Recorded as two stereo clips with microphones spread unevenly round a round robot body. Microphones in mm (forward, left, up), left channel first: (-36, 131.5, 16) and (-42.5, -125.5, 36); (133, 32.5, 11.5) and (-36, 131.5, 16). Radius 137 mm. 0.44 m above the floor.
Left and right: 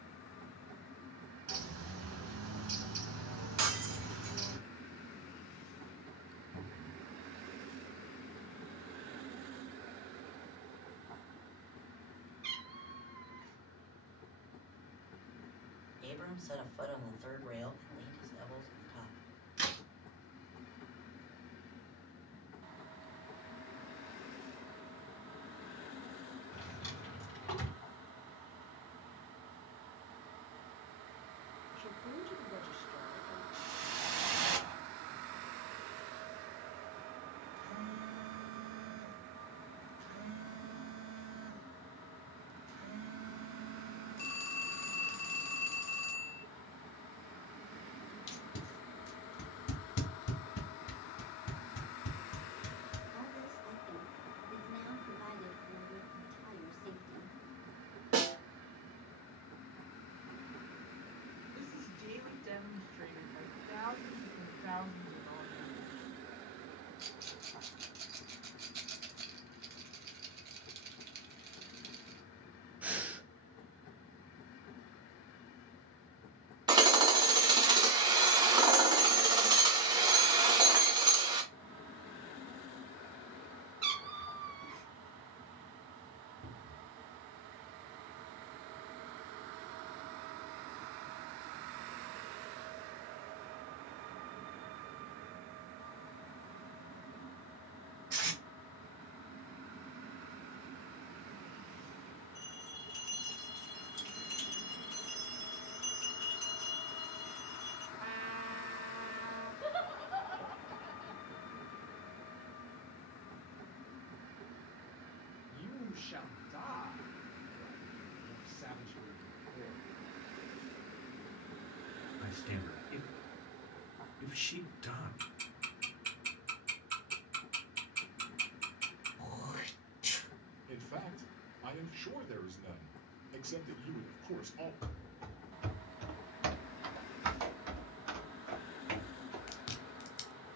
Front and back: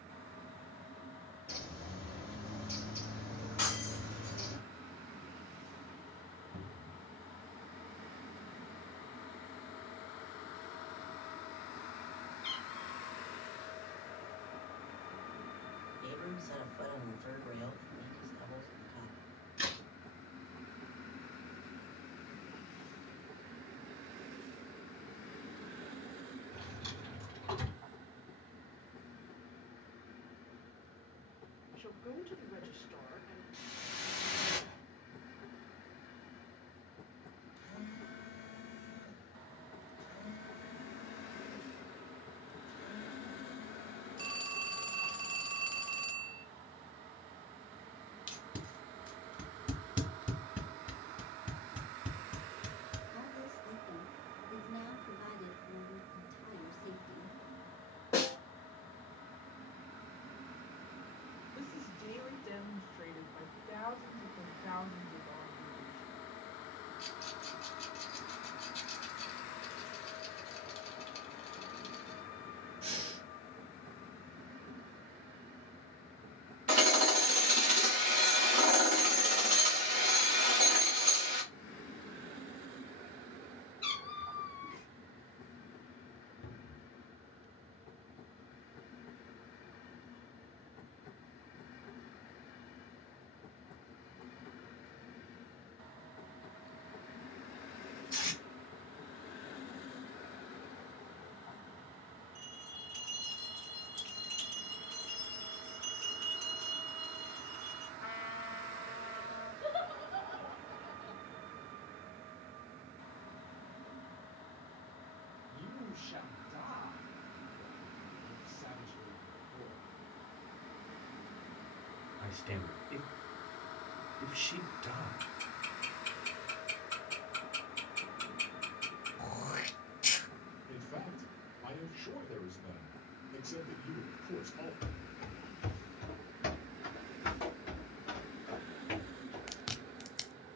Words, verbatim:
Abrams set a foot on the third rail and leaned his elbows on the top. So go to the registrar and... All this equipment is now provided for your entire safety. This is daily demonstrated by thousands upon thousands of observations. You shall die, cried John, more savagely than before. I stammered. If... if she died... In fact, I am sure there is none. Except that you, of course, all...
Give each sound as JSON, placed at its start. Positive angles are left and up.
{"t": 1.5, "sound": "a bird", "azimuth_deg": -130, "distance_m": 1.2}
{"t": 3.6, "sound": "breaking glass", "azimuth_deg": -115, "distance_m": 1.4}
{"t": 6.5, "sound": "a cupboard door", "azimuth_deg": 120, "distance_m": 1.1}
{"t": 12.4, "sound": "a cat meowing", "azimuth_deg": -70, "distance_m": 1.4}
{"t": 16.0, "sound": "a man speaking", "azimuth_deg": 175, "distance_m": 2.5}
{"t": 19.6, "sound": "a crack", "azimuth_deg": -140, "distance_m": 2.0}
{"t": 26.5, "sound": "a drawer", "azimuth_deg": 170, "distance_m": 2.5}
{"t": 31.7, "sound": "a woman speaking", "azimuth_deg": -95, "distance_m": 1.0}
{"t": 33.5, "sound": "a whoosh", "azimuth_deg": -90, "distance_m": 0.9}
{"t": 37.6, "sound": "a phone buzzing", "azimuth_deg": -55, "distance_m": 0.5}
{"t": 44.2, "sound": "a phone ringing", "azimuth_deg": 80, "distance_m": 0.9}
{"t": 48.3, "sound": "tape being pulled", "azimuth_deg": 100, "distance_m": 1.3}
{"t": 53.1, "sound": "a woman speaking", "azimuth_deg": 5, "distance_m": 1.4}
{"t": 58.1, "sound": "a snare drum", "azimuth_deg": -105, "distance_m": 1.5}
{"t": 61.5, "sound": "a woman speaking", "azimuth_deg": -125, "distance_m": 2.0}
{"t": 67.0, "sound": "a rattle", "azimuth_deg": -65, "distance_m": 0.9}
{"t": 72.8, "sound": "breathing", "azimuth_deg": 180, "distance_m": 0.6}
{"t": 76.7, "sound": "hammering", "azimuth_deg": -165, "distance_m": 1.0}
{"t": 83.8, "sound": "a cat meowing", "azimuth_deg": -115, "distance_m": 1.4}
{"t": 86.4, "sound": "a cupboard door", "azimuth_deg": -40, "distance_m": 0.5}
{"t": 98.1, "sound": "tape being pulled", "azimuth_deg": -140, "distance_m": 2.5}
{"t": 102.3, "sound": "a bell", "azimuth_deg": 165, "distance_m": 2.5}
{"t": 108.0, "sound": "a trumpet", "azimuth_deg": -125, "distance_m": 1.5}
{"t": 109.6, "sound": "laughter", "azimuth_deg": 180, "distance_m": 1.1}
{"t": 115.5, "sound": "a man speaking", "azimuth_deg": 160, "distance_m": 1.2}
{"t": 122.2, "sound": "a man speaking", "azimuth_deg": 100, "distance_m": 1.7}
{"t": 125.2, "sound": "ticking", "azimuth_deg": -140, "distance_m": 1.9}
{"t": 129.2, "sound": "throat clearing", "azimuth_deg": 20, "distance_m": 0.6}
{"t": 130.7, "sound": "a man speaking", "azimuth_deg": -105, "distance_m": 1.1}
{"t": 134.8, "sound": "running footsteps", "azimuth_deg": 5, "distance_m": 0.6}
{"t": 139.5, "sound": "chewing", "azimuth_deg": 60, "distance_m": 0.6}